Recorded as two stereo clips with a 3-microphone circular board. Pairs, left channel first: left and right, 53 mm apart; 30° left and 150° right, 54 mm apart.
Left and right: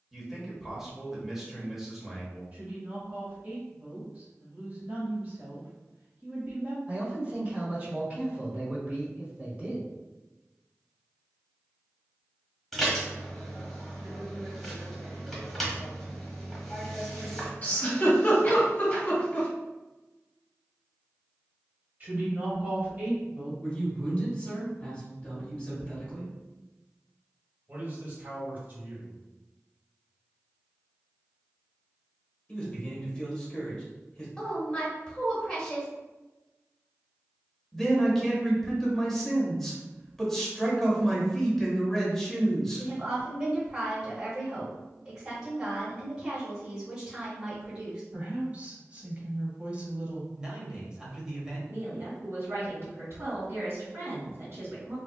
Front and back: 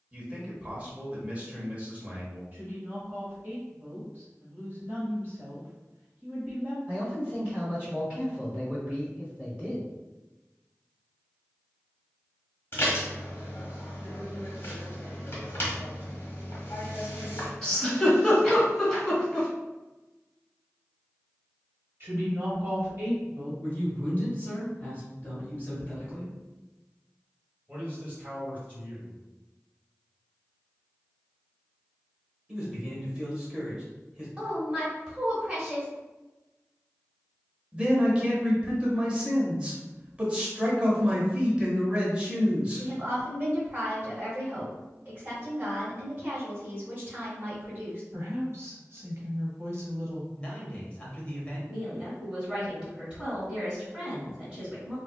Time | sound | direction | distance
0.1 | a man speaking | 165° right | 0.9 m
2.5 | a woman speaking | 135° right | 1.7 m
6.9 | a man speaking | 110° right | 1.5 m
12.7 | dishes clattering | straight ahead | 1.1 m
17.6 | a giggle | 100° left | 1.2 m
22.0 | a woman speaking | 125° right | 1.9 m
23.6 | a man speaking | 35° left | 1.6 m
27.7 | a man speaking | 110° right | 1.8 m
32.5 | a man speaking | 145° left | 1.3 m
34.4 | a woman speaking | 145° left | 1.2 m
37.7 | a man speaking | 160° left | 0.9 m
42.8 | a woman speaking | 145° right | 1.3 m
48.1 | a woman speaking | 140° right | 1.4 m
50.4 | a man speaking | 25° right | 1.0 m
51.7 | a woman speaking | 85° right | 1.8 m